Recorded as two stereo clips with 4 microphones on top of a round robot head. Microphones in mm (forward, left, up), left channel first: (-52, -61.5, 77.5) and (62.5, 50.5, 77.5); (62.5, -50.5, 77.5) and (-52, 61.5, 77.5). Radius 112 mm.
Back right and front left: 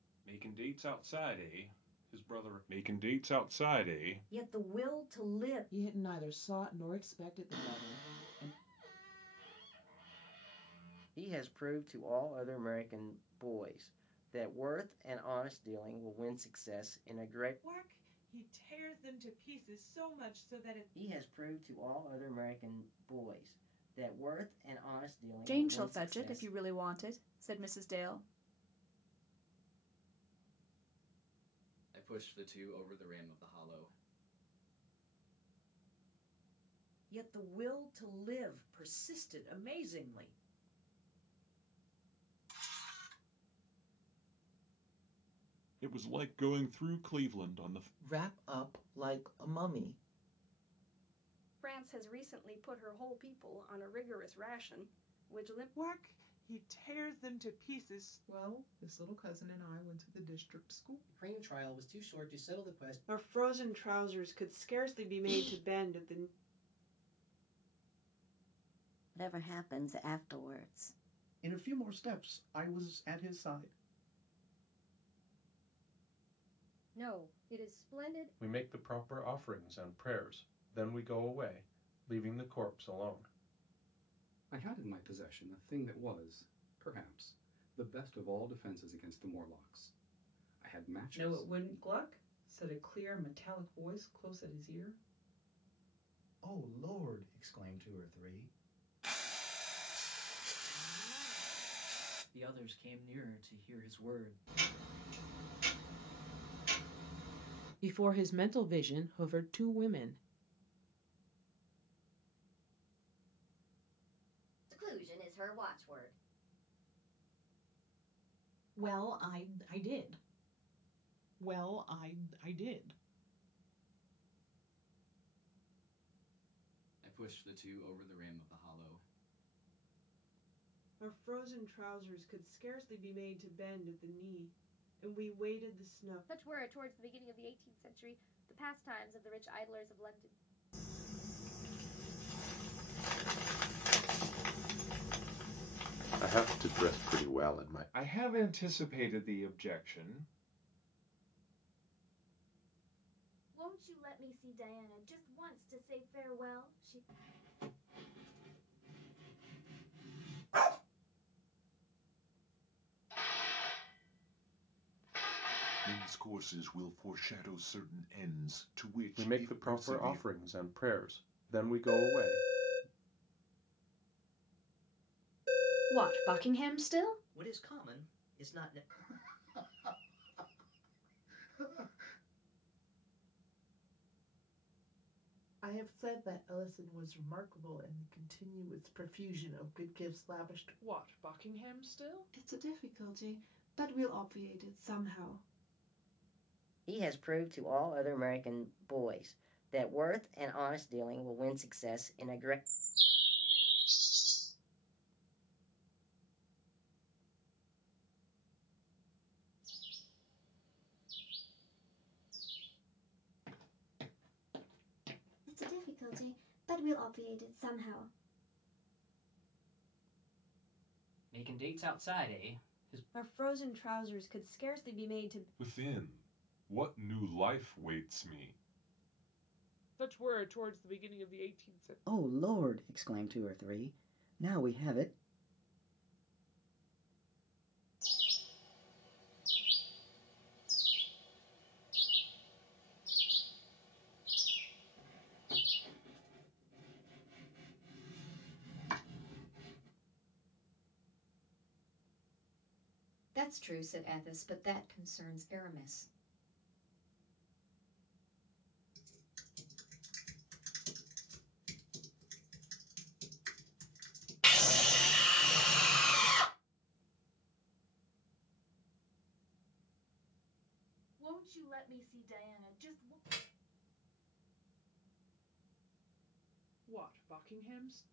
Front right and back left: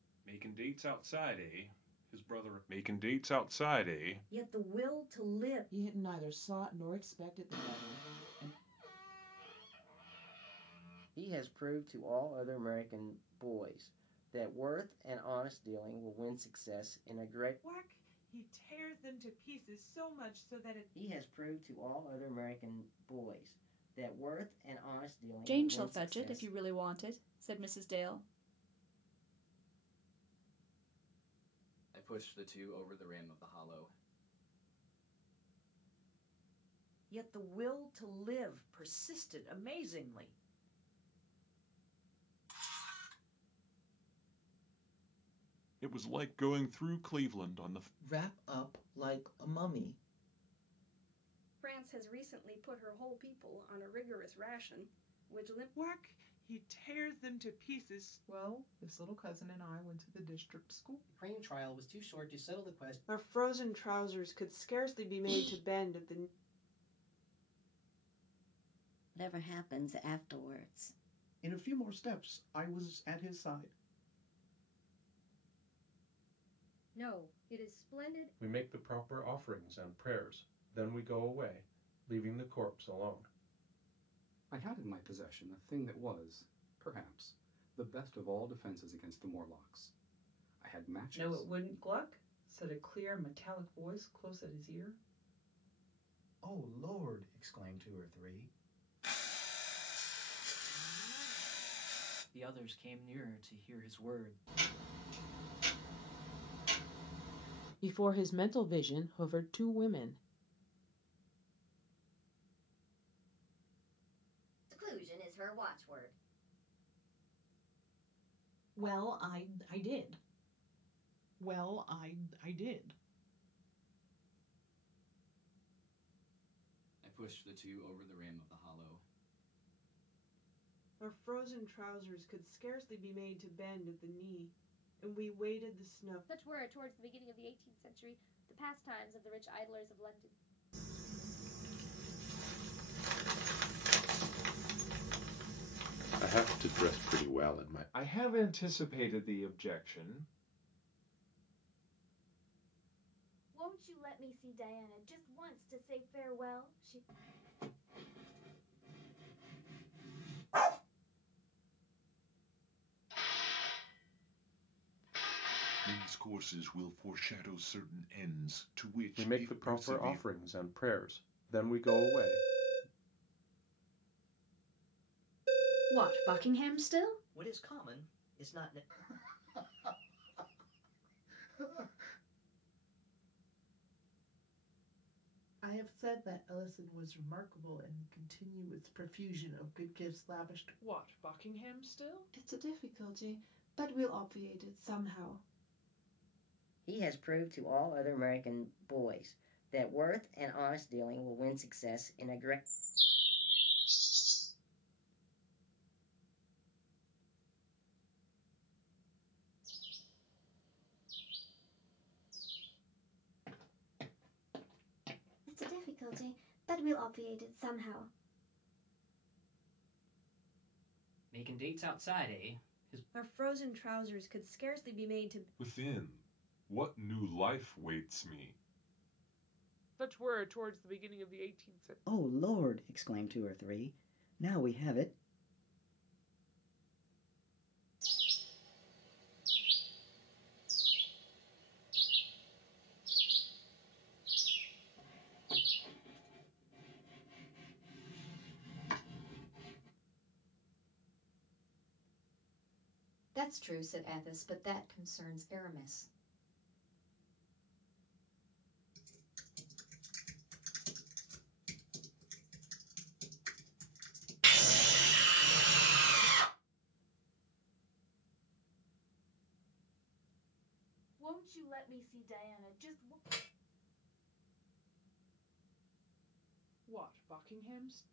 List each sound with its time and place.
0.2 s a man speaking: 100° left, 1.1 m
2.7 s a man speaking: 45° left, 0.6 m
4.3 s a woman speaking: 130° left, 1.2 m
5.7 s a woman speaking: straight behind, 1.0 m
7.5 s a cupboard door: 25° left, 2.5 m
11.2 s a man speaking: 125° left, 0.7 m
17.6 s a woman speaking: 30° left, 1.6 m
20.9 s a man speaking: straight ahead, 1.2 m
25.5 s a woman speaking: 105° left, 0.7 m
31.9 s a man speaking: 25° left, 1.5 m
37.1 s a woman speaking: 50° left, 1.3 m
42.5 s a camera shutter: 55° left, 2 m
45.8 s a man speaking: 45° left, 0.6 m
48.0 s a woman speaking: 30° right, 0.8 m
51.6 s a woman speaking: 130° left, 0.8 m
55.8 s a woman speaking: 65° right, 0.5 m
58.3 s a woman speaking: 55° left, 1.1 m
61.1 s a man speaking: 35° left, 2 m
63.1 s a woman speaking: 15° left, 1.1 m
65.3 s whispering: 150° left, 0.8 m
69.2 s a woman speaking: 65° right, 0.6 m
71.4 s a man speaking: straight ahead, 1.0 m
77.0 s a woman speaking: 25° right, 0.5 m
78.4 s a man speaking: 135° left, 1.5 m
84.5 s a man speaking: 70° left, 1.5 m
91.1 s a woman speaking: 75° left, 2.5 m
96.4 s a man speaking: 75° left, 2 m
99.0 s breathing: 45° right, 0.6 m
102.3 s a man speaking: 50° left, 1.3 m
104.5 s ticking: 75° left, 2.0 m
107.8 s a woman speaking: 20° left, 0.5 m
114.7 s a woman speaking: 105° left, 1.5 m
118.8 s a woman speaking: 80° left, 1.8 m
121.4 s a woman speaking: 95° left, 0.7 m
127.0 s a man speaking: 85° left, 2 m
131.0 s a woman speaking: 35° left, 1.5 m
136.3 s a woman speaking: 65° right, 0.7 m
140.7 s crumpling: 145° left, 1.2 m
146.2 s a man speaking: 70° right, 0.5 m
147.9 s a man speaking: 20° left, 1.6 m
153.5 s a woman speaking: 40° left, 1.6 m
157.1 s cutlery clinking: 60° left, 1.3 m
160.5 s a dog barking: 60° left, 1.5 m
163.1 s dishes clattering: 55° right, 0.5 m
165.8 s a man speaking: 115° left, 0.7 m
169.2 s a man speaking: straight ahead, 0.7 m
171.9 s a phone ringing: 80° left, 1.9 m
175.9 s a woman speaking: 135° left, 1.0 m
177.3 s a man speaking: 30° left, 2 m
178.9 s laughter: 80° left, 2.5 m
185.6 s a woman speaking: 115° left, 1.3 m
190.8 s a woman speaking: 5° right, 1.0 m
192.3 s a woman speaking: 75° left, 1.8 m
196.9 s a man speaking: 40° right, 0.7 m
202.7 s a bird: 60° left, 1.6 m
209.6 s a bird: 60° left, 1.6 m
213.5 s footsteps: 55° left, 2 m; by 216.3 s 45° left, 1.0 m
215.5 s a woman speaking: 60° left, 2.0 m
221.3 s a man speaking: 100° left, 1.7 m
223.1 s a woman speaking: 160° left, 0.9 m
225.6 s a man speaking: straight ahead, 1.1 m
230.0 s a woman speaking: 140° right, 0.5 m
232.1 s a man speaking: 15° right, 0.5 m
238.0 s a bird: 150° left, 1.2 m
245.0 s cutlery clinking: 15° left, 1.2 m
248.9 s chopping: 5° right, 1.1 m
253.3 s a woman speaking: 70° left, 2.5 m
258.9 s typing on a keyboard: 75° left, 2.5 m
264.4 s a scream: 140° left, 1.3 m
271.2 s a woman speaking: 30° left, 1.9 m
273.2 s dripping: 30° left, 2 m
276.9 s a woman speaking: 75° left, 1.5 m